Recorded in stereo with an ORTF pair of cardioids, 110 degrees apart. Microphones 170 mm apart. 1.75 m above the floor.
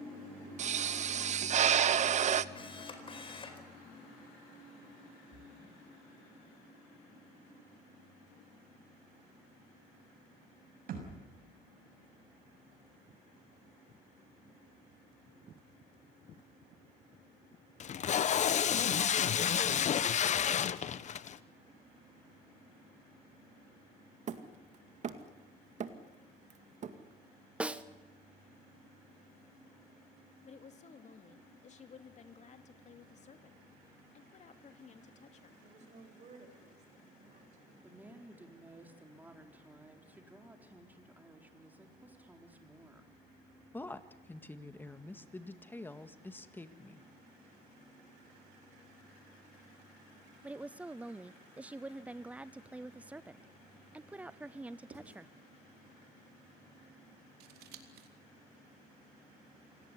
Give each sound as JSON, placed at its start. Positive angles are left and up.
{"t": 0.6, "sound": "a pop", "azimuth_deg": -45, "distance_m": 1.1}
{"t": 2.5, "sound": "a camera shutter", "azimuth_deg": 30, "distance_m": 4.5}
{"t": 5.3, "sound": "a splash", "azimuth_deg": -40, "distance_m": 3.0}
{"t": 10.9, "sound": "a thud", "azimuth_deg": -60, "distance_m": 7.0}
{"t": 17.8, "sound": "tape being pulled", "azimuth_deg": 45, "distance_m": 1.1}
{"t": 24.3, "sound": "hammering", "azimuth_deg": -45, "distance_m": 2.0}
{"t": 27.6, "sound": "a snare drum", "azimuth_deg": -5, "distance_m": 1.3}
{"t": 30.4, "sound": "a woman speaking", "azimuth_deg": 45, "distance_m": 2.5}
{"t": 35.6, "sound": "a woman speaking", "azimuth_deg": -45, "distance_m": 7.5}
{"t": 37.8, "sound": "a woman speaking", "azimuth_deg": -10, "distance_m": 4.0}
{"t": 43.7, "sound": "a woman speaking", "azimuth_deg": 10, "distance_m": 1.8}
{"t": 50.4, "sound": "a woman speaking", "azimuth_deg": -10, "distance_m": 0.6}
{"t": 54.9, "sound": "writing", "azimuth_deg": -40, "distance_m": 5.0}
{"t": 57.4, "sound": "scissors", "azimuth_deg": -70, "distance_m": 3.0}